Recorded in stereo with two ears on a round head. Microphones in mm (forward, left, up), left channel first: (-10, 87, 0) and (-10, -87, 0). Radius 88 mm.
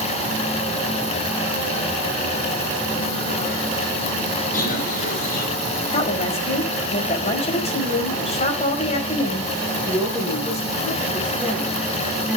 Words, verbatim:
Out in Western, make a bunch of a tea room and shop all the afternoon. The opening was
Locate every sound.
4.5 s a bird: 40° left (ahead or behind), 5.5 m
5.9 s a woman speaking: 30° left (ahead or behind), 3 m
9.8 s a woman speaking: 10° right (ahead or behind), 8.5 m